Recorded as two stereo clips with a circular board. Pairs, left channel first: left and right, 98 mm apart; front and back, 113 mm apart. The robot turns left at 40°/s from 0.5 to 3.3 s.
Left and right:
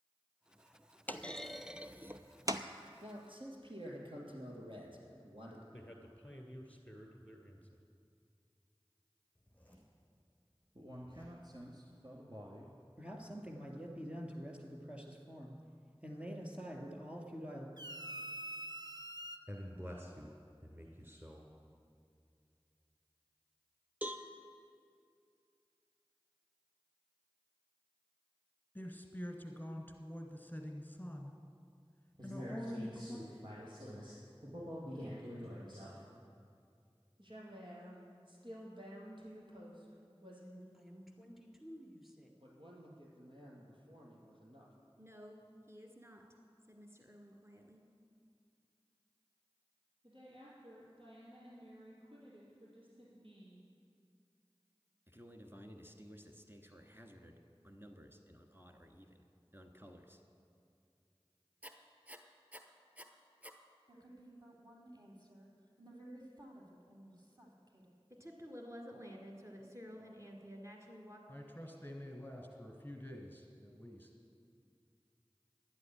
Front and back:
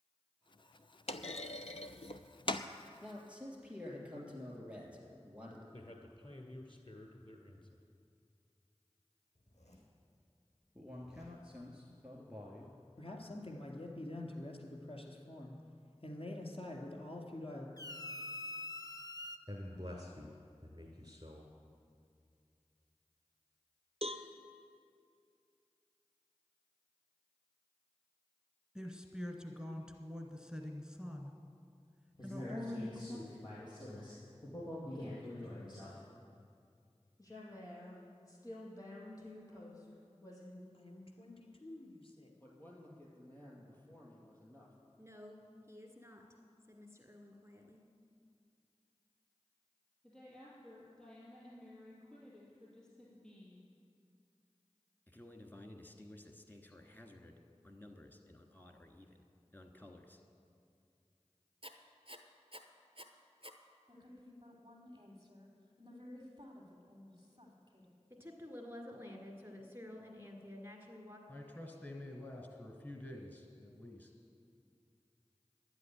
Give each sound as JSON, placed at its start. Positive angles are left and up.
{"t": 1.1, "sound": "a clunk", "azimuth_deg": 20, "distance_m": 0.6}
{"t": 3.0, "sound": "a man speaking", "azimuth_deg": -90, "distance_m": 3.0}
{"t": 5.7, "sound": "a man speaking", "azimuth_deg": 20, "distance_m": 1.7}
{"t": 9.3, "sound": "a zipper", "azimuth_deg": 15, "distance_m": 3.5}
{"t": 10.8, "sound": "a man speaking", "azimuth_deg": -100, "distance_m": 1.8}
{"t": 13.0, "sound": "a man speaking", "azimuth_deg": -15, "distance_m": 2.0}
{"t": 17.8, "sound": "a squeak", "azimuth_deg": -50, "distance_m": 0.6}
{"t": 19.5, "sound": "a man speaking", "azimuth_deg": -150, "distance_m": 1.4}
{"t": 24.0, "sound": "a cowbell", "azimuth_deg": -160, "distance_m": 1.0}
{"t": 28.8, "sound": "a woman speaking", "azimuth_deg": 110, "distance_m": 1.1}
{"t": 32.2, "sound": "a man speaking", "azimuth_deg": -50, "distance_m": 4.0}
{"t": 37.2, "sound": "a woman speaking", "azimuth_deg": -55, "distance_m": 4.5}
{"t": 40.7, "sound": "a woman speaking", "azimuth_deg": 0, "distance_m": 2.0}
{"t": 42.4, "sound": "a man speaking", "azimuth_deg": -70, "distance_m": 3.0}
{"t": 45.0, "sound": "a woman speaking", "azimuth_deg": -130, "distance_m": 1.5}
{"t": 50.0, "sound": "a woman speaking", "azimuth_deg": -85, "distance_m": 3.5}
{"t": 55.1, "sound": "a man speaking", "azimuth_deg": -55, "distance_m": 1.3}
{"t": 61.6, "sound": "writing", "azimuth_deg": -160, "distance_m": 0.9}
{"t": 63.9, "sound": "a woman speaking", "azimuth_deg": -130, "distance_m": 3.0}
{"t": 68.1, "sound": "a woman speaking", "azimuth_deg": -125, "distance_m": 2.0}
{"t": 71.3, "sound": "a man speaking", "azimuth_deg": 55, "distance_m": 1.6}